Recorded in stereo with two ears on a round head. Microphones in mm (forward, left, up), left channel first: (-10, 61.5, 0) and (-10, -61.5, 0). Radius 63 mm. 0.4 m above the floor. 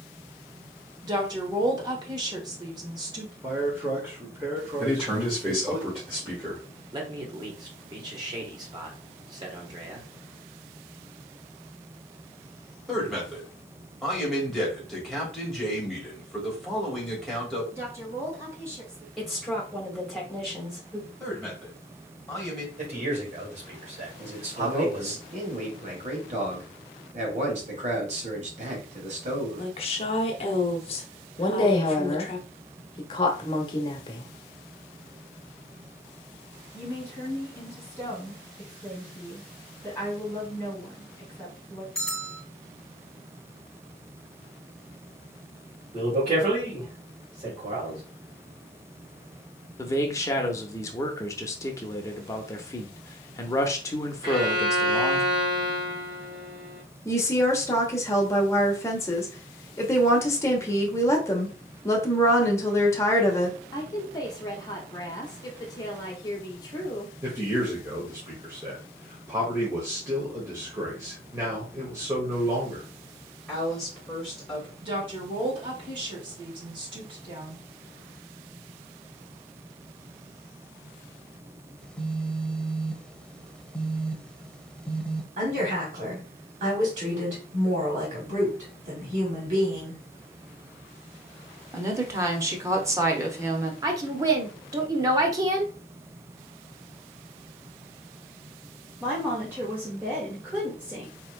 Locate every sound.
1.0 s a woman speaking: 30° right (ahead or behind), 1.2 m
3.4 s a man speaking: 20° right (ahead or behind), 1.4 m
4.8 s a man speaking: centre (ahead or behind), 2 m
6.9 s a man speaking: 30° right (ahead or behind), 1.2 m
12.9 s a man speaking: centre (ahead or behind), 1.8 m
17.7 s a woman speaking: 20° right (ahead or behind), 2.5 m
19.2 s a woman speaking: centre (ahead or behind), 2.0 m
21.2 s a man speaking: 5° left (ahead or behind), 2.5 m
22.8 s a man speaking: 50° right (ahead or behind), 2 m
24.2 s a man speaking: 50° right (ahead or behind), 1.8 m
29.6 s a woman speaking: 40° left (ahead or behind), 0.9 m
31.4 s a woman speaking: 35° left (ahead or behind), 1.1 m
36.7 s a woman speaking: 10° left (ahead or behind), 2.5 m
42.0 s a bell: 5° left (ahead or behind), 3 m
45.9 s a man speaking: 35° right (ahead or behind), 2.5 m
49.8 s a man speaking: 20° left (ahead or behind), 0.8 m
54.2 s a violin: 35° right (ahead or behind), 1.5 m
57.0 s a woman speaking: 20° left (ahead or behind), 1.1 m
63.7 s a woman speaking: 25° left (ahead or behind), 1.1 m
67.2 s a man speaking: 20° right (ahead or behind), 1.2 m
73.5 s a woman speaking: centre (ahead or behind), 2 m
74.8 s a woman speaking: 35° right (ahead or behind), 2.5 m
81.8 s a phone buzzing: 5° left (ahead or behind), 0.6 m
85.4 s a woman speaking: 50° right (ahead or behind), 2 m
91.7 s a woman speaking: 20° right (ahead or behind), 0.9 m
93.8 s a woman speaking: 25° right (ahead or behind), 0.9 m
99.0 s a woman speaking: 15° right (ahead or behind), 1.5 m